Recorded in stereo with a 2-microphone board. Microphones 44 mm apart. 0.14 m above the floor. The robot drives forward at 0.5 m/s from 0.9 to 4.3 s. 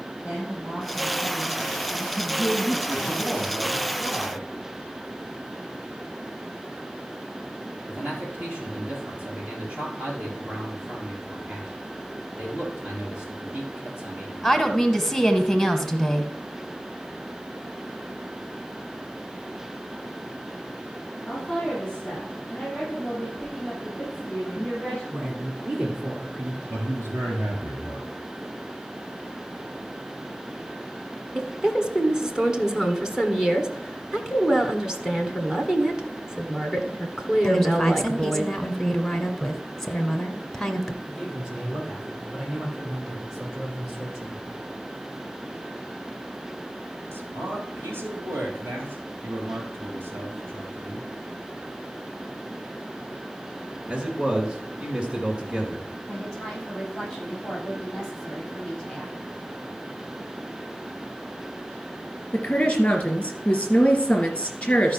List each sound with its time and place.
0.2 s a woman speaking: 20° right (ahead or behind), 4 m; by 3.2 s 15° right (ahead or behind), 5 m
2.2 s a man speaking: 20° right (ahead or behind), 1.3 m; by 4.5 s 15° right (ahead or behind), 2 m
7.9 s a man speaking: 30° right (ahead or behind), 3.5 m
14.4 s a woman speaking: 5° left (ahead or behind), 1.1 m
21.2 s a woman speaking: 15° left (ahead or behind), 5.5 m
25.1 s a woman speaking: 20° right (ahead or behind), 1.7 m
26.7 s a man speaking: 75° right (ahead or behind), 4.5 m
31.4 s a woman speaking: 15° right (ahead or behind), 1.1 m
37.4 s a woman speaking: 5° left (ahead or behind), 1.1 m
41.1 s a man speaking: 10° right (ahead or behind), 4.5 m
47.1 s a man speaking: 60° right (ahead or behind), 3 m
53.9 s a man speaking: 20° right (ahead or behind), 1.5 m
56.1 s a woman speaking: 5° left (ahead or behind), 5.5 m
62.3 s a woman speaking: 25° left (ahead or behind), 2.5 m